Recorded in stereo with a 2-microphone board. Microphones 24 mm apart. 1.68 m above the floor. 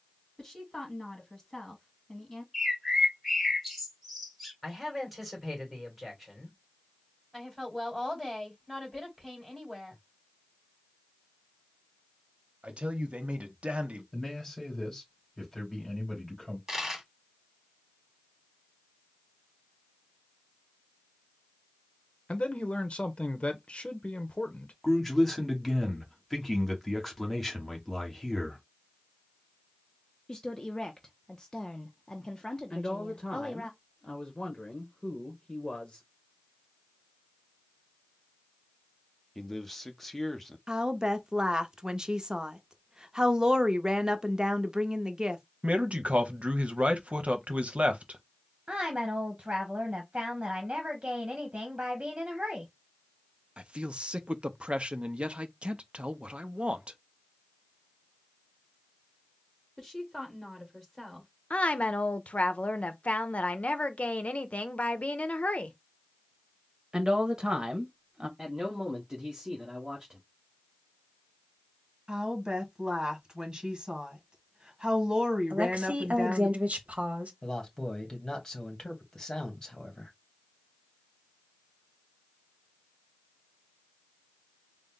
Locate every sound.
0.4 s a woman speaking: 20° left (ahead or behind), 2 m
2.5 s a bird: centre (ahead or behind), 2.5 m
4.6 s a man speaking: centre (ahead or behind), 2.5 m
7.3 s a woman speaking: 10° left (ahead or behind), 2.5 m
12.6 s a man speaking: 60° right (ahead or behind), 1.1 m
14.1 s a man speaking: 10° left (ahead or behind), 2.5 m
16.7 s a dropped coin: 15° right (ahead or behind), 2 m
22.3 s a man speaking: 50° left (ahead or behind), 0.8 m
24.8 s a man speaking: 5° left (ahead or behind), 1.3 m
30.3 s a woman speaking: 25° left (ahead or behind), 0.6 m
32.7 s a man speaking: 25° left (ahead or behind), 1.2 m
39.4 s a man speaking: 10° left (ahead or behind), 0.9 m
40.7 s a woman speaking: 30° right (ahead or behind), 0.7 m
45.6 s a man speaking: 65° right (ahead or behind), 1.0 m
48.7 s a woman speaking: 45° right (ahead or behind), 1.1 m
53.6 s a man speaking: 50° right (ahead or behind), 0.6 m
59.8 s a woman speaking: 10° left (ahead or behind), 1.9 m
61.5 s a woman speaking: 70° left (ahead or behind), 0.6 m
66.9 s a man speaking: 35° right (ahead or behind), 1.3 m
68.4 s a man speaking: 15° right (ahead or behind), 1.2 m
72.1 s a woman speaking: 30° right (ahead or behind), 1.5 m
75.5 s a woman speaking: 75° right (ahead or behind), 0.9 m
77.4 s a man speaking: 25° left (ahead or behind), 1.7 m